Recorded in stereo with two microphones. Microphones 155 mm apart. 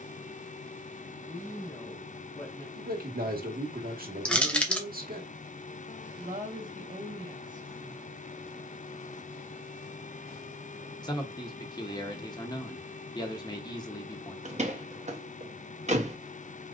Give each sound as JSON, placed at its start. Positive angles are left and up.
{"t": 1.1, "sound": "a woman speaking", "side_deg": 20, "distance_m": 2.0}
{"t": 2.8, "sound": "a man speaking", "side_deg": -70, "distance_m": 1.5}
{"t": 4.2, "sound": "crushing", "side_deg": 10, "distance_m": 0.8}
{"t": 6.2, "sound": "a woman speaking", "side_deg": -60, "distance_m": 1.4}
{"t": 11.0, "sound": "a man speaking", "side_deg": 25, "distance_m": 0.9}
{"t": 14.4, "sound": "a door slam", "side_deg": -50, "distance_m": 0.9}